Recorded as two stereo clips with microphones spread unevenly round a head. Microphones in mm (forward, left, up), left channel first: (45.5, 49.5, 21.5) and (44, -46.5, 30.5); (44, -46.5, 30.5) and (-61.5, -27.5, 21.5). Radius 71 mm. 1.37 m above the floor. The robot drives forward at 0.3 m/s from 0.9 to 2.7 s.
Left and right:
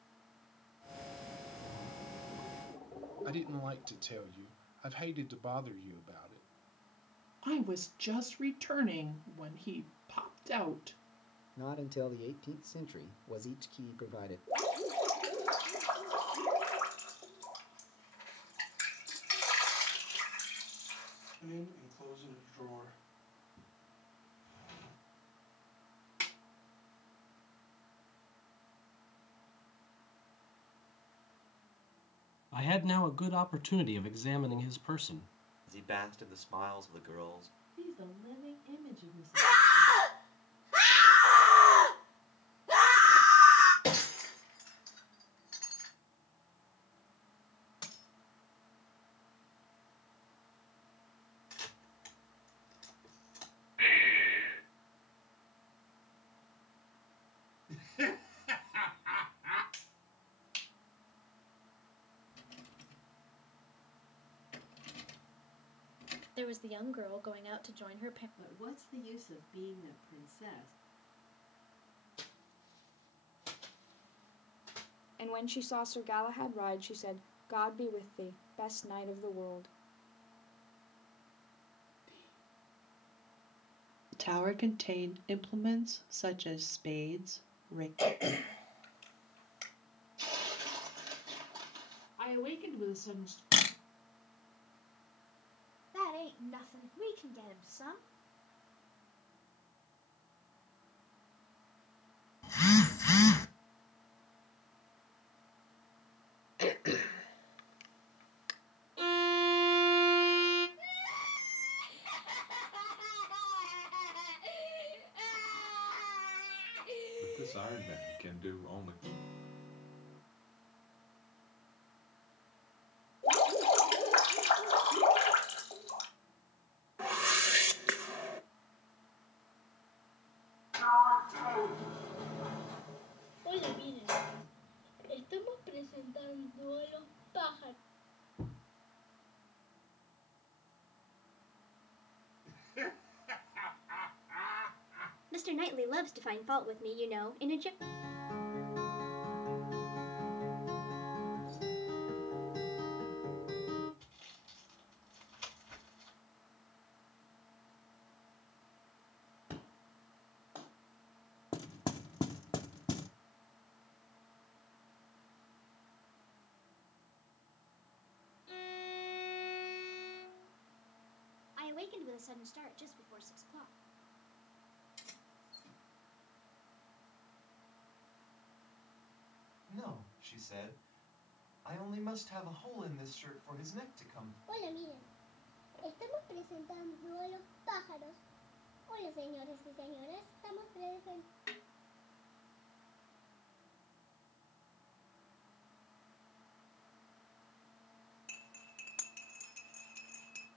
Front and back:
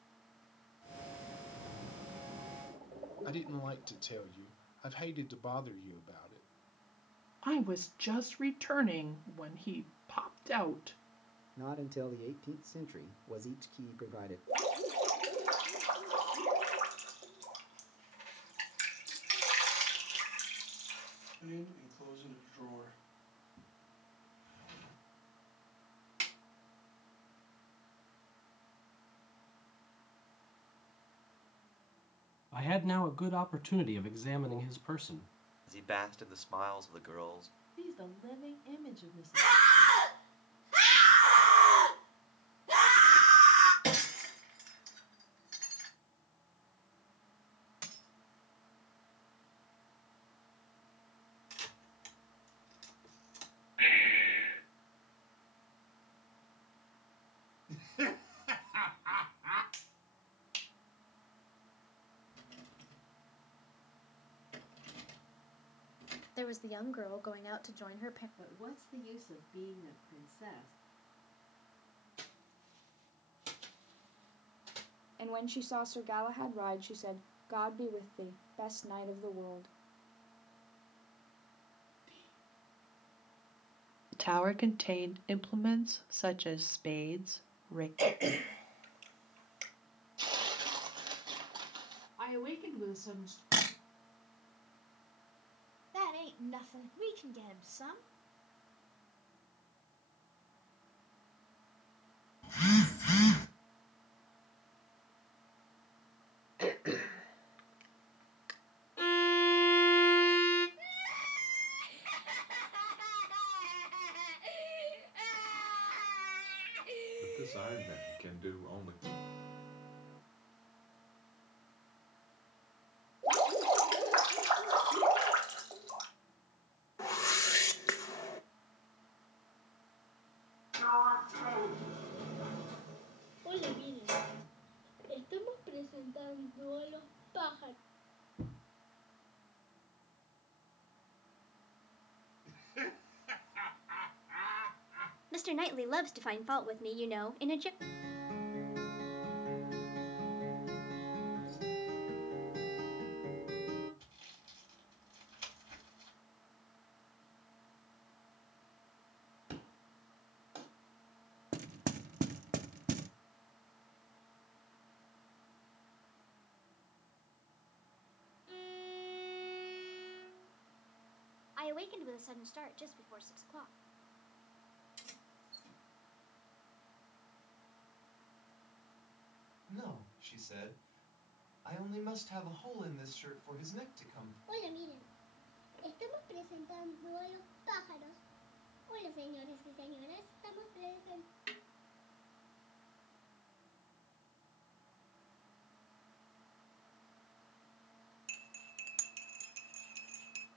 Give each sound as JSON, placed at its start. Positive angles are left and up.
{"t": 1.5, "sound": "a splash", "azimuth_deg": 160, "distance_m": 2.5}
{"t": 3.2, "sound": "a man speaking", "azimuth_deg": -55, "distance_m": 0.8}
{"t": 7.4, "sound": "a woman speaking", "azimuth_deg": -115, "distance_m": 0.8}
{"t": 11.6, "sound": "a man speaking", "azimuth_deg": 105, "distance_m": 0.7}
{"t": 14.5, "sound": "dripping", "azimuth_deg": 165, "distance_m": 1.7}
{"t": 21.4, "sound": "a drawer", "azimuth_deg": 170, "distance_m": 3.5}
{"t": 26.2, "sound": "a snare drum", "azimuth_deg": -165, "distance_m": 3.0}
{"t": 32.5, "sound": "a man speaking", "azimuth_deg": 75, "distance_m": 0.7}
{"t": 35.7, "sound": "a man speaking", "azimuth_deg": -110, "distance_m": 1.1}
{"t": 37.8, "sound": "a woman speaking", "azimuth_deg": -100, "distance_m": 1.2}
{"t": 39.3, "sound": "a scream", "azimuth_deg": -170, "distance_m": 3.5}
{"t": 43.8, "sound": "breaking glass", "azimuth_deg": 170, "distance_m": 3.5}
{"t": 47.8, "sound": "a dropped coin", "azimuth_deg": 150, "distance_m": 1.9}
{"t": 51.5, "sound": "a camera shutter", "azimuth_deg": -175, "distance_m": 3.0}
{"t": 53.8, "sound": "breathing", "azimuth_deg": -150, "distance_m": 3.5}
{"t": 57.7, "sound": "laughter", "azimuth_deg": -140, "distance_m": 2.5}
{"t": 59.7, "sound": "a finger snap", "azimuth_deg": -155, "distance_m": 3.0}
{"t": 62.3, "sound": "a rattle", "azimuth_deg": 115, "distance_m": 1.5}
{"t": 66.4, "sound": "a woman speaking", "azimuth_deg": -75, "distance_m": 0.7}
{"t": 68.4, "sound": "a woman speaking", "azimuth_deg": 105, "distance_m": 1.7}
{"t": 72.2, "sound": "footsteps", "azimuth_deg": 145, "distance_m": 2.5}
{"t": 75.2, "sound": "a woman speaking", "azimuth_deg": 115, "distance_m": 0.6}
{"t": 82.1, "sound": "whispering", "azimuth_deg": 170, "distance_m": 3.0}
{"t": 84.1, "sound": "a woman speaking", "azimuth_deg": -115, "distance_m": 0.8}
{"t": 88.0, "sound": "throat clearing", "azimuth_deg": 180, "distance_m": 5.0}
{"t": 90.2, "sound": "tearing paper", "azimuth_deg": -145, "distance_m": 0.7}
{"t": 92.2, "sound": "a woman speaking", "azimuth_deg": 105, "distance_m": 1.9}
{"t": 93.5, "sound": "a camera shutter", "azimuth_deg": 95, "distance_m": 1.3}
{"t": 95.9, "sound": "a woman speaking", "azimuth_deg": -175, "distance_m": 1.3}
{"t": 102.4, "sound": "a phone buzzing", "azimuth_deg": 45, "distance_m": 0.7}
{"t": 106.6, "sound": "throat clearing", "azimuth_deg": 90, "distance_m": 0.6}
{"t": 109.0, "sound": "a violin", "azimuth_deg": -80, "distance_m": 0.9}
{"t": 110.8, "sound": "crying", "azimuth_deg": 145, "distance_m": 1.4}
{"t": 117.2, "sound": "a man speaking", "azimuth_deg": 120, "distance_m": 1.8}
{"t": 119.0, "sound": "a guitar", "azimuth_deg": -135, "distance_m": 0.9}
{"t": 123.2, "sound": "dripping", "azimuth_deg": 110, "distance_m": 1.8}
{"t": 127.0, "sound": "a whoosh", "azimuth_deg": -45, "distance_m": 0.6}
{"t": 130.7, "sound": "a sliding door", "azimuth_deg": -170, "distance_m": 4.0}
{"t": 133.4, "sound": "a child speaking", "azimuth_deg": 115, "distance_m": 1.4}
{"t": 138.4, "sound": "a thud", "azimuth_deg": 175, "distance_m": 3.5}
{"t": 142.4, "sound": "laughter", "azimuth_deg": -175, "distance_m": 3.0}
{"t": 145.3, "sound": "a woman speaking", "azimuth_deg": -100, "distance_m": 1.0}
{"t": 147.8, "sound": "a guitar", "azimuth_deg": 160, "distance_m": 2.5}
{"t": 154.0, "sound": "sawing", "azimuth_deg": -155, "distance_m": 3.5}
{"t": 159.5, "sound": "an explosion", "azimuth_deg": -165, "distance_m": 3.0}
{"t": 161.5, "sound": "knocking", "azimuth_deg": 150, "distance_m": 0.5}
{"t": 168.5, "sound": "a violin", "azimuth_deg": 85, "distance_m": 1.3}
{"t": 171.6, "sound": "a woman speaking", "azimuth_deg": -110, "distance_m": 1.1}
{"t": 175.0, "sound": "keys jangling", "azimuth_deg": 180, "distance_m": 4.0}
{"t": 179.7, "sound": "a man speaking", "azimuth_deg": -160, "distance_m": 4.5}
{"t": 184.5, "sound": "a child speaking", "azimuth_deg": 180, "distance_m": 2.0}
{"t": 191.5, "sound": "a snare drum", "azimuth_deg": 165, "distance_m": 1.4}
{"t": 198.3, "sound": "cutlery clinking", "azimuth_deg": 175, "distance_m": 0.6}